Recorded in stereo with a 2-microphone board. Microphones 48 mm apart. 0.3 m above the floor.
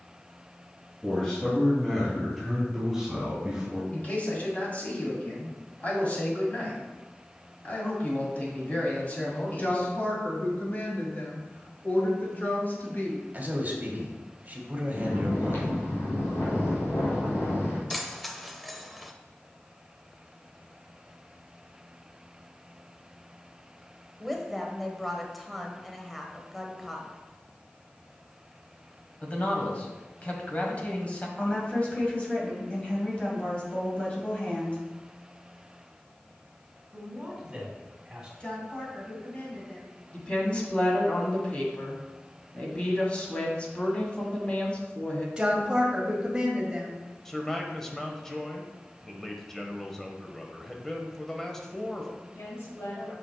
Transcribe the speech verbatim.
or a stubborn matter turn docile before. In case I should not see you again, I will say good night. I hope you won't think me very unceremonious. John Parker, who commanded them, ordered the drums to beat. As I was speaking, she put her hand in her pocket. With them, they brought a ton and a half of gun cotton. But the Nautilus kept gravitating south. On that first page was written in Henry Dunbar's bold, legible hand. What then? Asked John Parker, who commanded them. The pen splattered on the paper. A bead of sweat spurting from the man's forehead. John Parker, who commanded them. Sir Magnus Mountjoy, the late general's elder brother, had been for the last four. The pen splattered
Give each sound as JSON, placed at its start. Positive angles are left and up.
{"t": 1.0, "sound": "a man speaking", "side_deg": 15, "distance_m": 3.5}
{"t": 3.9, "sound": "a man speaking", "side_deg": 35, "distance_m": 2.0}
{"t": 9.6, "sound": "a woman speaking", "side_deg": 40, "distance_m": 2.0}
{"t": 13.3, "sound": "a man speaking", "side_deg": -35, "distance_m": 1.5}
{"t": 14.9, "sound": "snoring", "side_deg": 55, "distance_m": 2.5}
{"t": 17.9, "sound": "keys jangling", "side_deg": 0, "distance_m": 0.6}
{"t": 24.2, "sound": "a woman speaking", "side_deg": 0, "distance_m": 1.0}
{"t": 29.2, "sound": "a man speaking", "side_deg": 30, "distance_m": 1.5}
{"t": 31.4, "sound": "a woman speaking", "side_deg": 25, "distance_m": 2.0}
{"t": 36.9, "sound": "a man speaking", "side_deg": -10, "distance_m": 2.0}
{"t": 38.4, "sound": "a woman speaking", "side_deg": 25, "distance_m": 2.5}
{"t": 40.1, "sound": "a woman speaking", "side_deg": 25, "distance_m": 1.7}
{"t": 45.4, "sound": "a woman speaking", "side_deg": -20, "distance_m": 1.5}
{"t": 47.2, "sound": "a man speaking", "side_deg": 10, "distance_m": 1.1}
{"t": 52.2, "sound": "a woman speaking", "side_deg": 65, "distance_m": 3.5}